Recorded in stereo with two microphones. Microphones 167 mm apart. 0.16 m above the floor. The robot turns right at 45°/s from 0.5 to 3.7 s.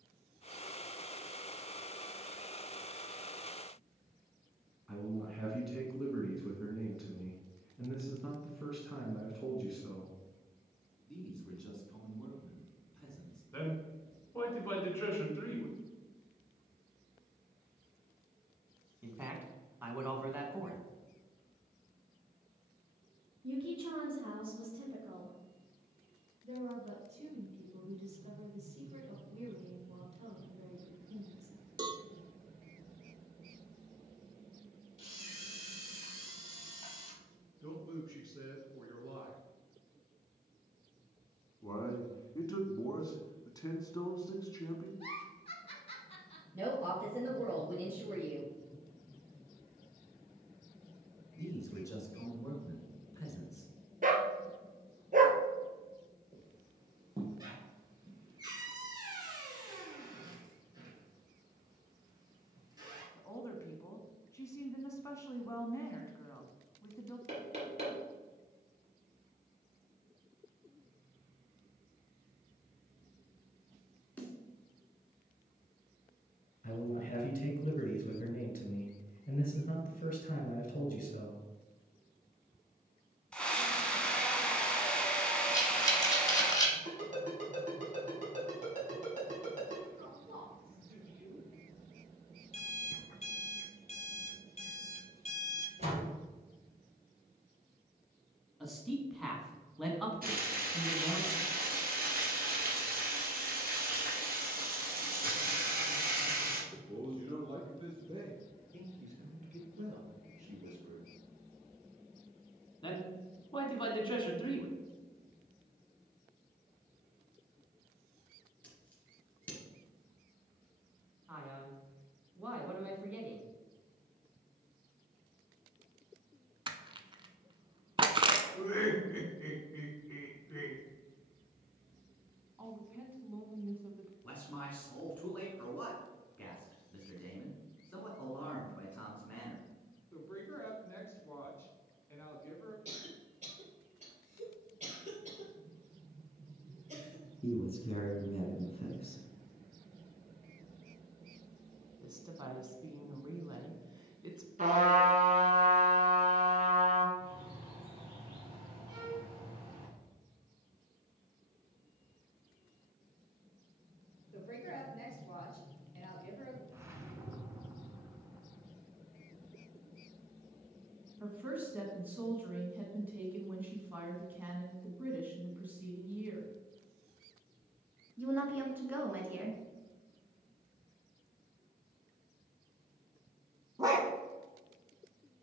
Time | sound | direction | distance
4.9 | a man speaking | centre (ahead or behind) | 1.3 m
11.1 | a man speaking | 5° left (ahead or behind) | 1.7 m
13.5 | a man speaking | 15° left (ahead or behind) | 1.9 m
19.0 | a man speaking | 10° right (ahead or behind) | 1.2 m
23.4 | a woman speaking | 30° right (ahead or behind) | 1.5 m
26.4 | a woman speaking | 40° right (ahead or behind) | 1.8 m
31.8 | a cowbell | 25° right (ahead or behind) | 0.5 m
35.0 | a camera shutter | 35° left (ahead or behind) | 1.9 m
37.6 | a man speaking | 25° right (ahead or behind) | 1.9 m
41.6 | a man speaking | 20° left (ahead or behind) | 1.1 m
45.0 | a giggle | 35° left (ahead or behind) | 1.2 m
46.5 | a woman speaking | 15° right (ahead or behind) | 3.5 m
51.4 | a man speaking | 20° left (ahead or behind) | 1.8 m
54.0 | a dog barking | 55° right (ahead or behind) | 0.9 m
56.3 | a squeak | 25° right (ahead or behind) | 2 m
63.1 | a woman speaking | 20° left (ahead or behind) | 1.1 m
67.3 | knocking | 40° right (ahead or behind) | 2.5 m
74.2 | a snare drum | 10° left (ahead or behind) | 1.5 m
76.6 | a man speaking | 40° left (ahead or behind) | 1.4 m
83.3 | a scream | 5° left (ahead or behind) | 1.5 m
85.5 | breathing | 25° left (ahead or behind) | 1.6 m
86.8 | a ringtone | 45° right (ahead or behind) | 3.5 m
90.0 | a woman speaking | 50° right (ahead or behind) | 2 m
92.5 | an alarm clock | 40° left (ahead or behind) | 1.7 m
95.8 | a door slam | 40° right (ahead or behind) | 2 m
98.6 | a man speaking | centre (ahead or behind) | 1.4 m
100.2 | frying | 60° right (ahead or behind) | 2 m
106.7 | a man speaking | 30° right (ahead or behind) | 2.5 m
108.7 | a man speaking | 45° right (ahead or behind) | 2 m
112.8 | a man speaking | 30° left (ahead or behind) | 1.2 m
118.6 | scissors | 10° left (ahead or behind) | 3 m
121.3 | a man speaking | 10° right (ahead or behind) | 1.5 m
126.7 | crushing | 30° right (ahead or behind) | 0.6 m
128.5 | laughter | 15° left (ahead or behind) | 1.7 m
132.6 | a woman speaking | 10° right (ahead or behind) | 1.2 m
134.2 | a man speaking | 10° left (ahead or behind) | 1.9 m
140.1 | a woman speaking | 15° left (ahead or behind) | 1.5 m
142.8 | a cough | 40° right (ahead or behind) | 3 m
147.4 | a man speaking | 35° left (ahead or behind) | 1.9 m
152.0 | a woman speaking | 25° right (ahead or behind) | 1.1 m
154.6 | a trumpet | 50° right (ahead or behind) | 1.2 m
157.2 | a bird | 35° right (ahead or behind) | 2.5 m
158.9 | a violin | 25° right (ahead or behind) | 1.5 m
164.3 | a woman speaking | 35° left (ahead or behind) | 1.2 m
166.7 | a whoosh | 15° right (ahead or behind) | 0.9 m
171.2 | a woman speaking | 10° right (ahead or behind) | 1.6 m
178.2 | a woman speaking | 10° right (ahead or behind) | 1.6 m
183.8 | a dog barking | 20° right (ahead or behind) | 1.6 m